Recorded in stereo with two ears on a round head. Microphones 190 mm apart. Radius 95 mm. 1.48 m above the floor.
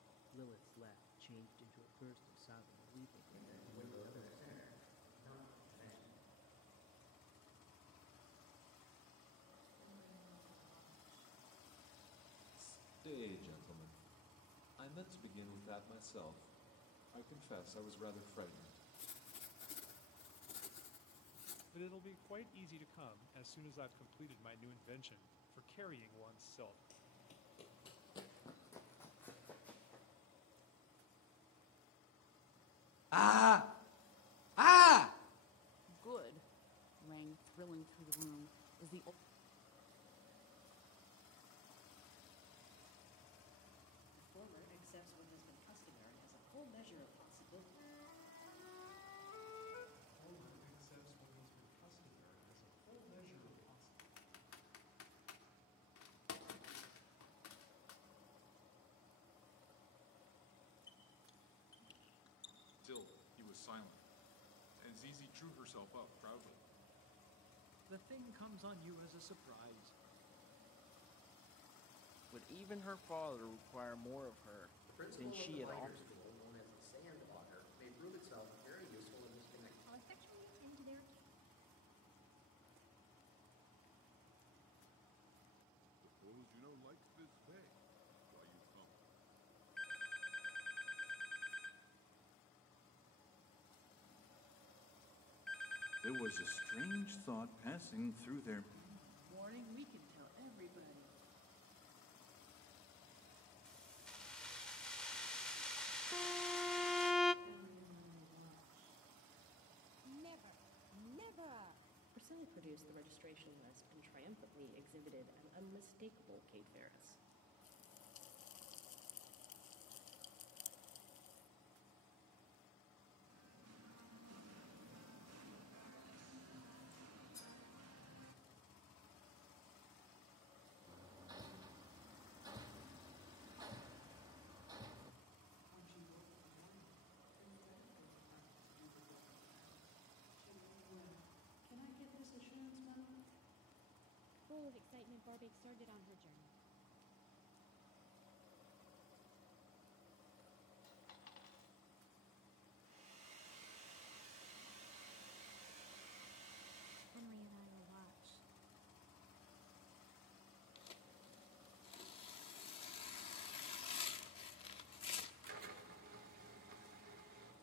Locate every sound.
0.3 s a man speaking: 40° left (ahead or behind), 0.6 m
3.3 s a man speaking: 60° left (ahead or behind), 7 m
9.8 s a woman speaking: 80° right, 4 m
12.6 s a man speaking: 25° left (ahead or behind), 3 m
18.9 s writing: 30° left (ahead or behind), 2.5 m
21.7 s a man speaking: 30° left (ahead or behind), 0.8 m
26.9 s running footsteps: 40° left (ahead or behind), 2.0 m; by 30.1 s 5° left (ahead or behind), 5 m
33.1 s a scream: 80° left, 0.7 m
35.9 s a woman speaking: 20° left (ahead or behind), 0.9 m
38.1 s scissors: 10° right (ahead or behind), 1.3 m
44.2 s a man speaking: 35° left (ahead or behind), 3.5 m
47.7 s a flute: 60° left (ahead or behind), 3 m
50.0 s a man speaking: 40° left (ahead or behind), 8 m
54.0 s typing on a keyboard: 70° left (ahead or behind), 3 m
60.9 s a squeak: 20° left (ahead or behind), 5.5 m
62.8 s a man speaking: 80° left, 1.8 m
67.9 s a man speaking: 70° right (ahead or behind), 1.4 m
72.3 s a man speaking: 5° left (ahead or behind), 0.6 m
74.9 s a man speaking: 55° left (ahead or behind), 7 m
79.9 s a woman speaking: 70° right (ahead or behind), 3 m
86.0 s a man speaking: 50° right (ahead or behind), 0.8 m
89.8 s a phone ringing: 5° left (ahead or behind), 2 m
96.0 s a man speaking: 10° left (ahead or behind), 1.7 m
98.7 s a woman speaking: 50° right (ahead or behind), 2.5 m
103.7 s keys jangling: 5° left (ahead or behind), 4 m
106.1 s a violin: centre (ahead or behind), 0.9 m
107.4 s a woman speaking: 50° right (ahead or behind), 3.5 m
110.0 s a woman speaking: 25° right (ahead or behind), 1.0 m
112.1 s a woman speaking: 40° right (ahead or behind), 2.5 m
117.6 s a pop: 35° left (ahead or behind), 0.9 m
123.2 s singing: 75° right (ahead or behind), 2.0 m
127.3 s cutlery clinking: 15° left (ahead or behind), 4 m
130.9 s hammering: 20° right (ahead or behind), 1.7 m
135.7 s a woman speaking: 90° left, 5.5 m
140.9 s a woman speaking: 35° left (ahead or behind), 4.5 m
144.5 s a woman speaking: 30° right (ahead or behind), 0.7 m
150.8 s a dropped coin: 45° left (ahead or behind), 4.5 m
152.8 s a hair dryer: 35° right (ahead or behind), 4.5 m
157.1 s a woman speaking: 60° right (ahead or behind), 0.7 m
160.8 s tearing paper: 25° left (ahead or behind), 1.5 m
165.5 s a drill: 45° right (ahead or behind), 5 m